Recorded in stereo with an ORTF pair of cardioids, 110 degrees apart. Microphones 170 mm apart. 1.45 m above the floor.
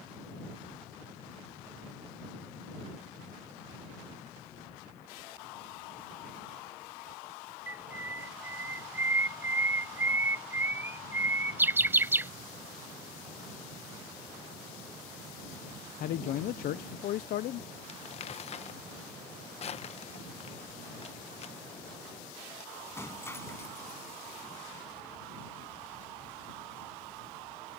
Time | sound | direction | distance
7.7 | a bird | 10° right | ?
16.0 | a man speaking | 65° left | ?
17.9 | crumpling | 40° left | ?
23.0 | breaking glass | 15° left | ?